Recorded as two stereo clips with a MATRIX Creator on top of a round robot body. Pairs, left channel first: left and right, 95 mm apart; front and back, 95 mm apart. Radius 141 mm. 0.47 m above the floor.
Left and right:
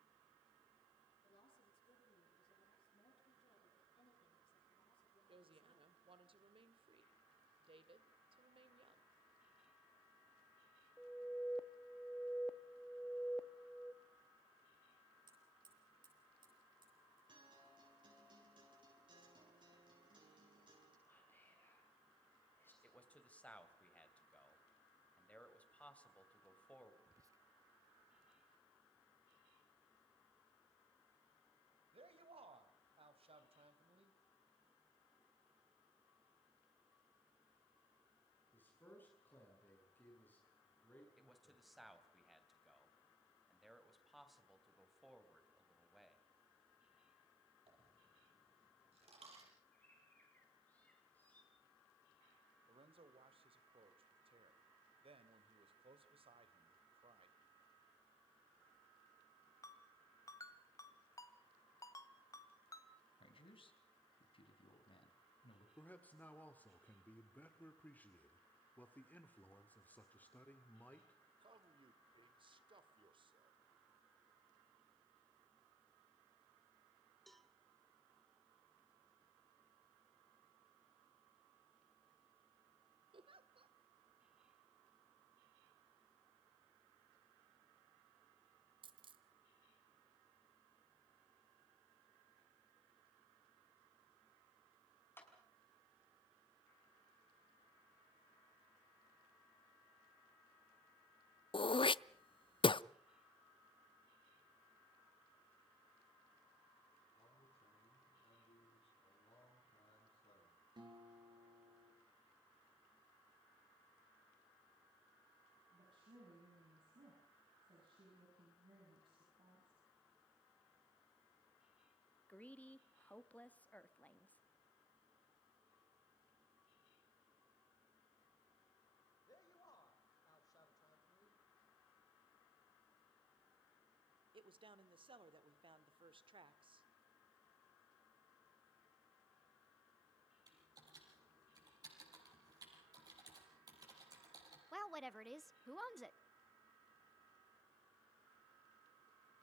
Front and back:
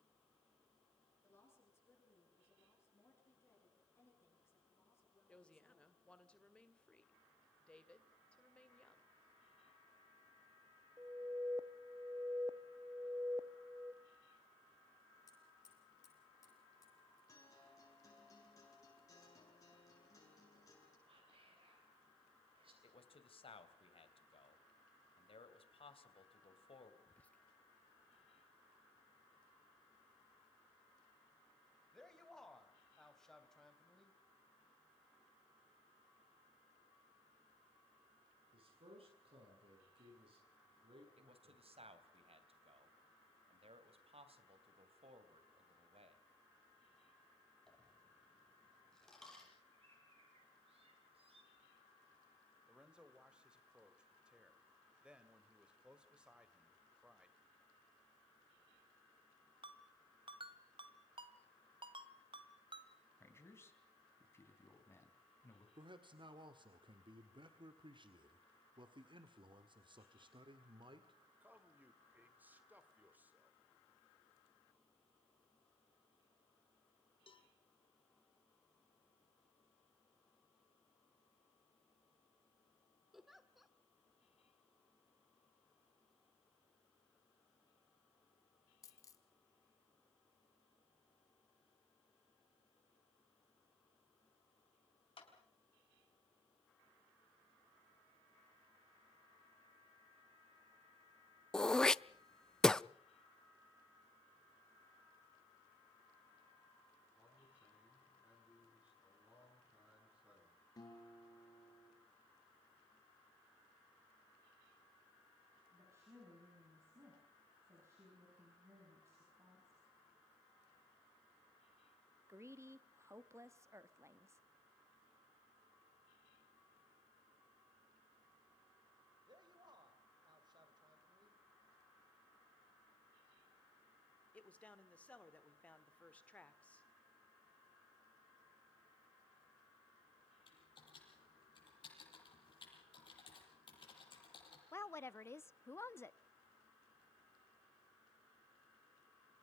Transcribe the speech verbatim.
The loss of its goodwill was a loss more to be dreaded than anything except the loss of life. Josiana wanted to remain free, David to remain young. It was to the south we had to go, and there it was possible to go forward. There you are, Alf shouted triumphantly. His first club gave us great... It was to the south we had to go, and there it was possible to go forward a little way. Lorenzo watched his approach with terror. Then, when he was close beside him, he cried, "Rangers?" repeated the old man. No, but perhaps now also can be better appreciated what the influence of such a study might... Come, you pig, stuff yourself. Surely William Smith, said she, looking very much surprised. Greedy, hopeless earthlings. There you are, Alf shouted triumphantly. It was down in the cellar that we found the first tracks. Well, whatever it is, who owns it?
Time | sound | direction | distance
1.2 | a woman speaking | 65° left | 9.5 m
5.3 | a woman speaking | 80° right | 2.5 m
11.0 | an alarm | 170° left | 1.1 m
15.3 | hammering | 55° right | 9 m
17.3 | a guitar | 55° right | 9 m
21.1 | whispering | 160° left | 6.5 m
22.8 | a man speaking | 15° left | 3 m
27.1 | whispering | 65° right | 0.8 m
31.9 | a man speaking | 85° right | 3 m
38.5 | a man speaking | 160° left | 9.5 m
41.2 | a man speaking | straight behind | 3 m
47.7 | a dropped coin | 85° right | 8.5 m
49.7 | a bird | 165° left | 6.5 m
52.7 | a man speaking | 100° right | 2.5 m
59.6 | a ringtone | 145° left | 1.7 m
63.2 | a man speaking | 65° left | 4 m
65.8 | a man speaking | 160° left | 1.9 m
71.4 | a man speaking | 110° right | 2 m
77.3 | a cowbell | 5° left | 2.5 m
83.1 | a giggle | 90° right | 1.5 m
88.8 | a dropped coin | 55° right | 1.5 m
95.2 | a clap | 25° left | 5 m
101.5 | throat clearing | 85° left | 0.5 m
107.2 | a man speaking | 105° left | 10 m
110.8 | a guitar | 50° right | 5 m
115.7 | a woman speaking | 120° right | 7 m
122.3 | a woman speaking | 150° left | 1.2 m
129.3 | a man speaking | 140° left | 2.5 m
134.3 | a man speaking | 75° right | 1.6 m
140.5 | typing on a keyboard | 40° right | 7 m
144.7 | a woman speaking | straight ahead | 0.7 m